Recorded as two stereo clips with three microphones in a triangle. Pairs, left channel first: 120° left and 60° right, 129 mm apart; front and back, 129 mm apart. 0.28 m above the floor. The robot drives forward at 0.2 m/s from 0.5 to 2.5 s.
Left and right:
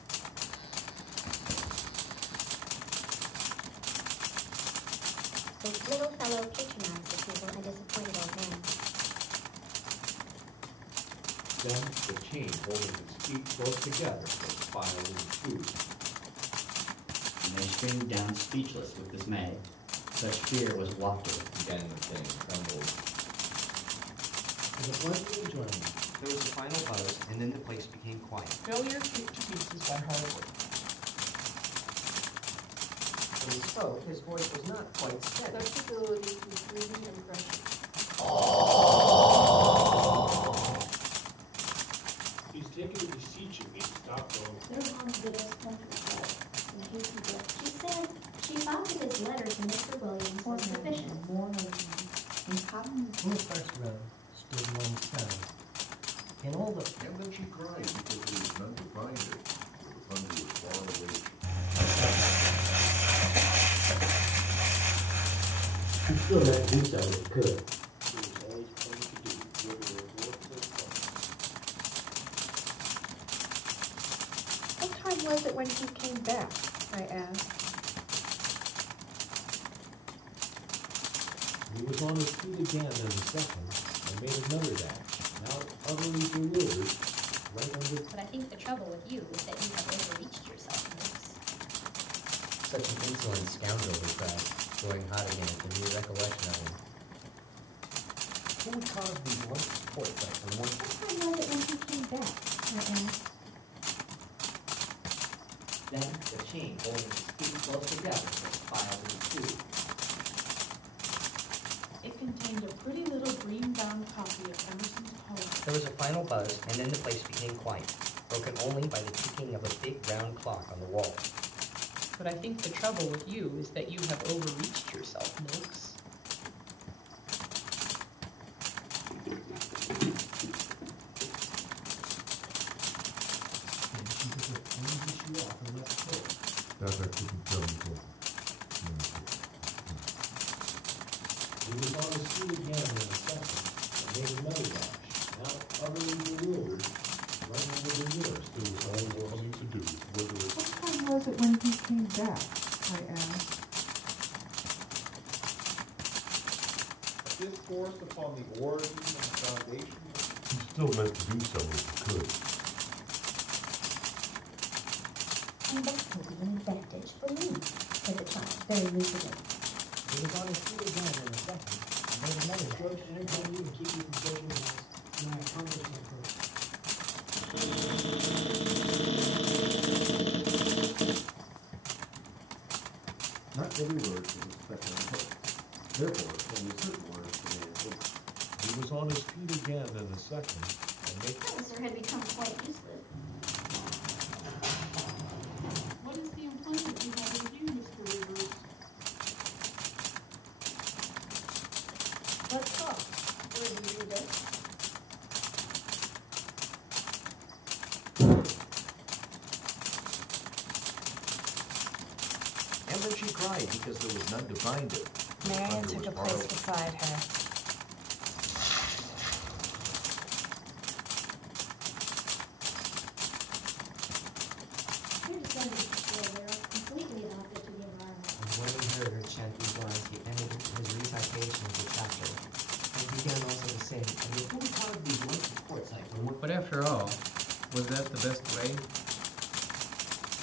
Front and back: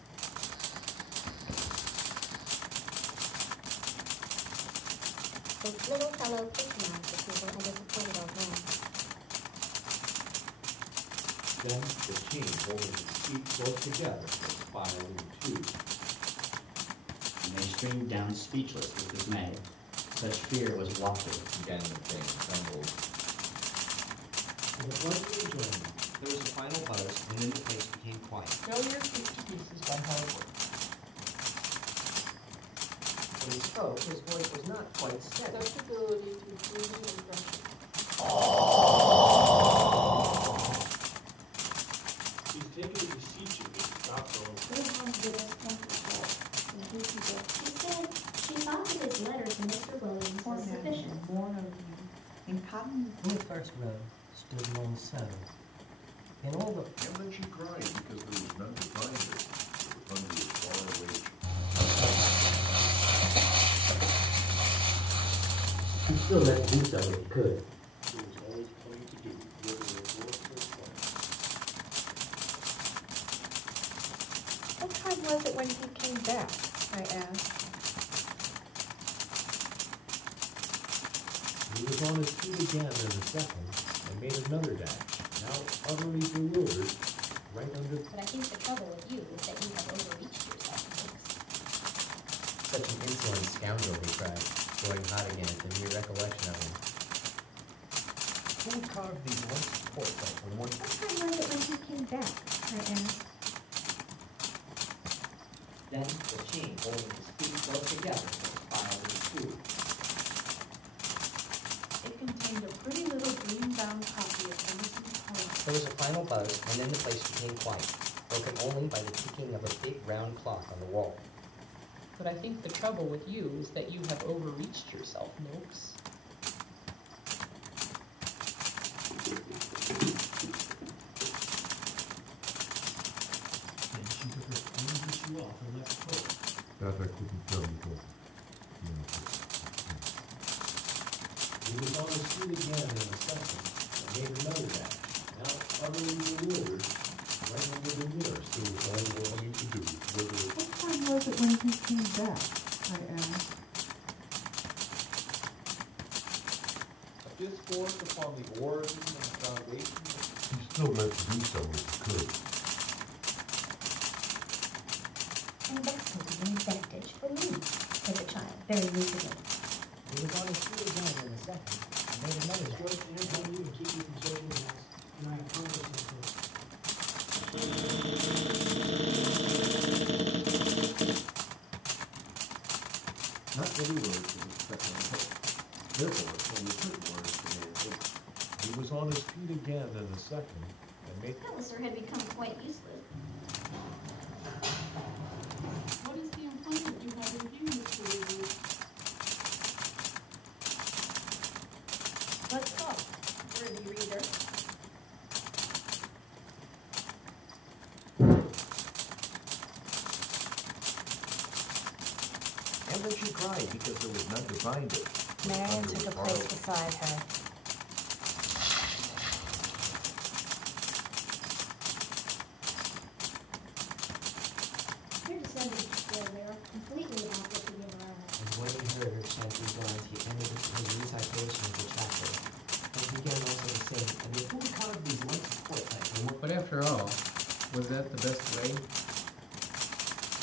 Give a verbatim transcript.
Those little fellow kitchen knives of people had disappointed old men. Then the chain holding his feet close together was filed in two. And they streamed down speechless with dismay. Such fear was wafted. Again the chain trembled. With a blended enjoyment, there was a final buzz, and then the place became quiet. Failure kicked to pieces by hard work. When he spoke, his voice was not quite steady. Such ability to human impression. He's taken to beseeching me to stop going. They want to give us comfort, in case you get. She said she thought that his letter to Mister Williams was sufficient. Born of him, in common when the first row stood one cell. In all the and then she cried because there was none to find her. The country was far away. He still had to do so if he could. He was always planning to do whether the reward was fun. What time was it when he came back? I asked. He was on his feet again in a second and made another dash, now utterly bewildered, right under. But I think the trouble with you is that you have overreached yourself in this. Such an insolent scoundrel, he cried, growing hot again at the mere recollection of him. Who would carve these lunch portraits when one... What time was it when he came back? I asked. Then the chain holding his feet close together was filed in two. It contained a pretty little green-bound copy of Emerson's poem. There was a final buzz, and then the place became quiet, broken only by the ticking of a big round clock on the wall. But I think the trouble with you is that you have overreached yourself, Noakes. Then she took her own issue off her left foot. That I couldn't tell you what. He was on his feet again in a second and made another dash, now utterly bewildered, right under the nearest. There was always plenty to do, whether it... What time was it when he came back? I asked. A discourse upon the origin and the foundation of... He still meant to do so if he could. And that will be an advantage for me, said the child, very lucidly. He was on his feet again in a second and made another dash. Work to entertain you and keep you from searching the house, and I accomplished my purpose. Not every word was expected to hit. Therefore, only certain words remained hidden. He was on his feet again in a second and made... Palliser had become quite useless. What is the employment you have in view, Mister Rivers? Let's talk. Where did you read this? And then she cried because there was none to find it. Marion took a place beside her. Your descendants feel they are completely opposite to the environment. And when he heard her chant these lines, he ended his recitation of the chapter. And began also to sing, and the food carved these lengths of quartzite when one... But after all, was that the best way?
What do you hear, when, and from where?
1.2 s keys jangling: 175° left, 1.2 m
5.6 s a woman speaking: 165° right, 0.9 m
11.6 s a man speaking: 145° left, 4.5 m
17.4 s a man speaking: 135° left, 4 m
21.5 s a man speaking: 120° left, 4 m
24.8 s a man speaking: 155° left, 3 m
26.2 s a man speaking: straight behind, 1.6 m
28.7 s a woman speaking: 145° right, 2 m
33.4 s a man speaking: 150° left, 1.9 m
35.5 s a woman speaking: 165° left, 1.4 m
38.2 s breathing: 80° left, 1.0 m
42.5 s a man speaking: 135° left, 6 m
44.7 s a woman speaking: 170° left, 6.5 m
47.5 s a woman speaking: 165° right, 2.5 m
50.5 s a woman speaking: 85° left, 1.8 m
53.2 s a man speaking: 130° right, 1.4 m
57.0 s a man speaking: 85° left, 2.5 m
61.4 s crumpling: 130° right, 1.0 m
66.1 s a man speaking: 125° left, 3 m
68.1 s a man speaking: 135° left, 4.5 m
74.8 s a woman speaking: 65° left, 0.9 m
81.7 s a man speaking: 110° left, 1.2 m
88.1 s a woman speaking: 150° right, 1.8 m
92.7 s a man speaking: 130° left, 1.5 m
98.7 s a man speaking: 90° left, 1.1 m
100.8 s a woman speaking: 115° right, 1.6 m
105.9 s a man speaking: 165° left, 4.5 m
112.0 s a woman speaking: 125° left, 2 m
115.7 s a man speaking: 175° right, 1.2 m
122.2 s a woman speaking: 155° right, 1.2 m
129.1 s running footsteps: 155° left, 2.5 m; by 131.3 s 170° left, 3.5 m
133.9 s a man speaking: 85° left, 3 m
136.8 s a man speaking: 120° right, 1.2 m
141.6 s a man speaking: 140° left, 5.5 m
148.6 s a man speaking: 115° left, 1.7 m
150.6 s a woman speaking: 55° left, 1.5 m
157.2 s a man speaking: 140° left, 3.5 m
160.5 s a man speaking: 60° left, 0.9 m
165.7 s a woman speaking: 75° left, 1.4 m
170.1 s a man speaking: 165° left, 1.2 m
172.6 s a man speaking: 155° left, 3 m
177.3 s a cupboard door: 155° left, 1.0 m
183.5 s a man speaking: 130° right, 1.9 m
188.6 s a man speaking: 150° left, 0.9 m
191.4 s a woman speaking: 170° right, 2.5 m
193.1 s running footsteps: 135° left, 4.5 m; by 195.9 s 130° left, 5.5 m
196.0 s a woman speaking: 145° left, 2 m
202.5 s a woman speaking: 75° left, 1.8 m
208.2 s a thud: 120° right, 2.0 m
212.9 s a man speaking: 40° left, 1.0 m
215.4 s a woman speaking: 135° right, 0.9 m
218.3 s a splash: 125° left, 1.6 m
225.3 s a woman speaking: 175° left, 5.5 m
228.4 s a man speaking: 170° left, 1.4 m
234.5 s a man speaking: 140° left, 2.0 m
236.4 s a man speaking: 40° left, 1.1 m